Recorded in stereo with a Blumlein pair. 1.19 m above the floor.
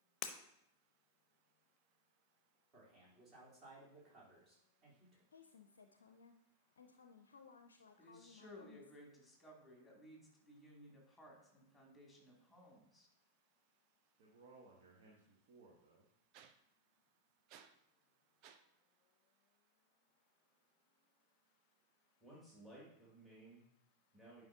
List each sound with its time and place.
0.2 s breaking glass: 35° left, 0.7 m
2.7 s a man speaking: 30° right, 3.5 m
5.3 s a woman speaking: 70° left, 0.5 m
8.0 s a woman speaking: 5° left, 2.5 m
14.2 s a man speaking: 55° right, 1.2 m
16.3 s a whoosh: 40° right, 0.6 m
22.2 s a man speaking: 5° right, 2.5 m